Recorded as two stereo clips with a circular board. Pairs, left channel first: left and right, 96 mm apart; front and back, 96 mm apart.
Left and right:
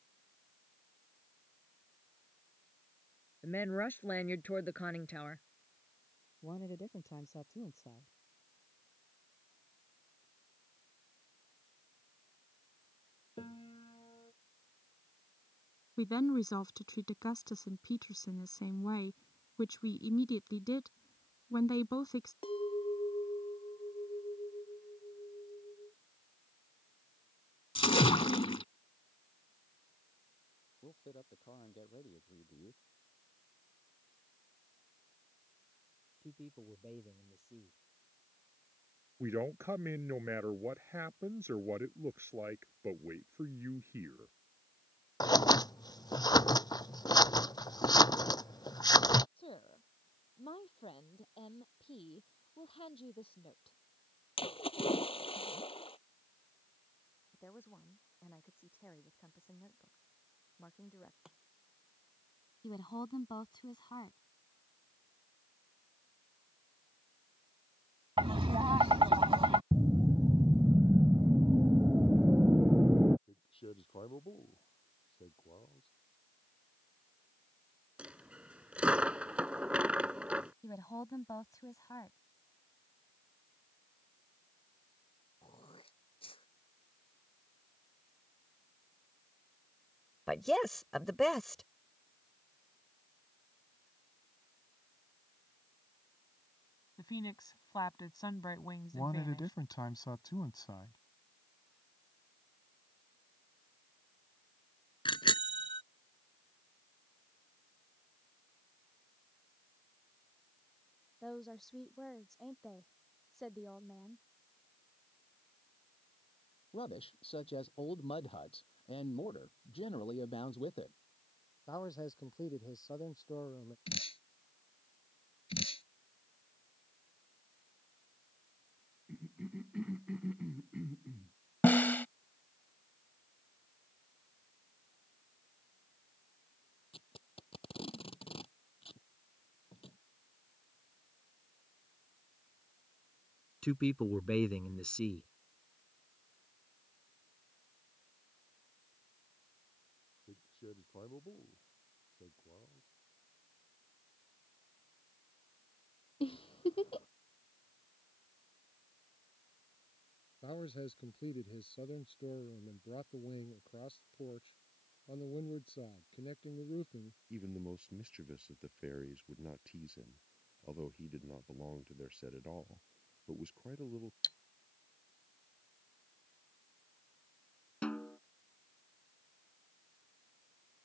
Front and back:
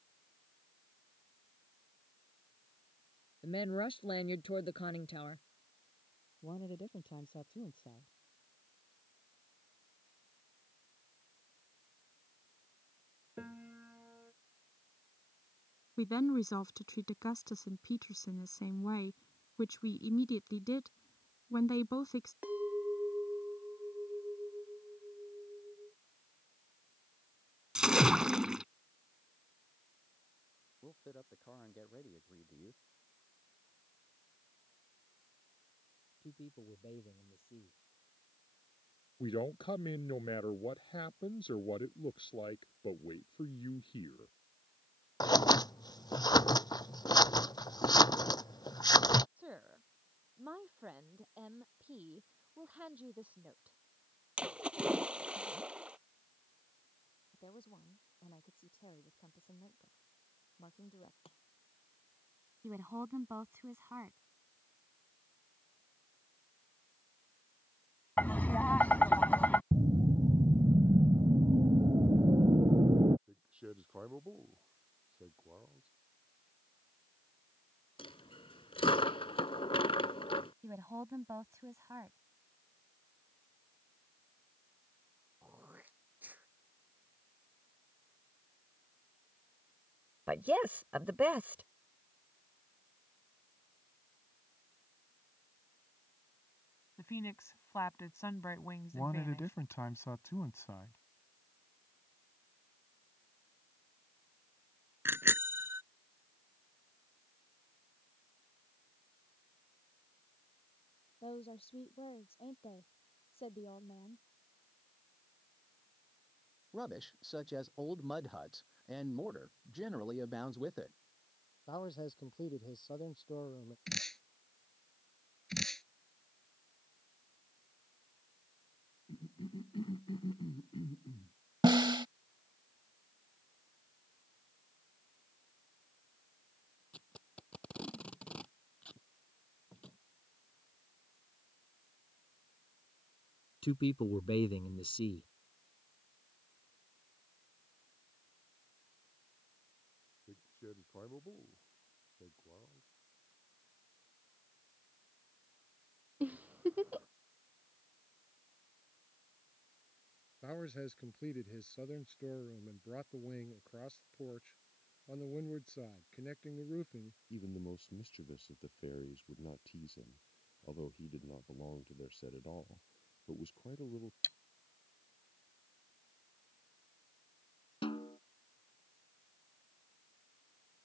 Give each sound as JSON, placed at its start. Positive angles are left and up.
{"t": 3.4, "sound": "a woman speaking", "azimuth_deg": 25}
{"t": 6.4, "sound": "a man speaking", "azimuth_deg": 35}
{"t": 13.4, "sound": "a piano", "azimuth_deg": 105}
{"t": 16.0, "sound": "a woman speaking", "azimuth_deg": 45}
{"t": 22.4, "sound": "a clink", "azimuth_deg": 110}
{"t": 27.8, "sound": "a splash", "azimuth_deg": 100}
{"t": 30.8, "sound": "a man speaking", "azimuth_deg": 75}
{"t": 36.2, "sound": "a man speaking", "azimuth_deg": -5}
{"t": 39.2, "sound": "a man speaking", "azimuth_deg": -25}
{"t": 45.2, "sound": "scissors", "azimuth_deg": 45}
{"t": 49.4, "sound": "a woman speaking", "azimuth_deg": 105}
{"t": 54.4, "sound": "a splash", "azimuth_deg": 100}
{"t": 57.3, "sound": "a woman speaking", "azimuth_deg": 20}
{"t": 61.2, "sound": "chopping", "azimuth_deg": -5}
{"t": 62.6, "sound": "a woman speaking", "azimuth_deg": 120}
{"t": 68.2, "sound": "tapping", "azimuth_deg": -70}
{"t": 69.7, "sound": "a whoosh", "azimuth_deg": -165}
{"t": 73.3, "sound": "a man speaking", "azimuth_deg": 100}
{"t": 78.0, "sound": "a dropped coin", "azimuth_deg": -15}
{"t": 80.6, "sound": "a woman speaking", "azimuth_deg": 130}
{"t": 85.4, "sound": "throat clearing", "azimuth_deg": 110}
{"t": 90.3, "sound": "a woman speaking", "azimuth_deg": 170}
{"t": 97.0, "sound": "a woman speaking", "azimuth_deg": 55}
{"t": 98.9, "sound": "a man speaking", "azimuth_deg": 55}
{"t": 105.0, "sound": "a bicycle bell", "azimuth_deg": 115}
{"t": 111.2, "sound": "a woman speaking", "azimuth_deg": 5}
{"t": 116.7, "sound": "a man speaking", "azimuth_deg": 95}
{"t": 121.7, "sound": "a man speaking", "azimuth_deg": 40}
{"t": 123.9, "sound": "dripping", "azimuth_deg": 85}
{"t": 129.1, "sound": "a cough", "azimuth_deg": -10}
{"t": 131.6, "sound": "a snare drum", "azimuth_deg": 155}
{"t": 136.9, "sound": "tape being pulled", "azimuth_deg": 80}
{"t": 143.6, "sound": "a man speaking", "azimuth_deg": 10}
{"t": 150.3, "sound": "a man speaking", "azimuth_deg": 65}
{"t": 156.2, "sound": "a giggle", "azimuth_deg": 110}
{"t": 160.4, "sound": "a man speaking", "azimuth_deg": 80}
{"t": 167.3, "sound": "a man speaking", "azimuth_deg": -10}
{"t": 174.2, "sound": "cutlery clinking", "azimuth_deg": 55}
{"t": 177.8, "sound": "a snare drum", "azimuth_deg": 15}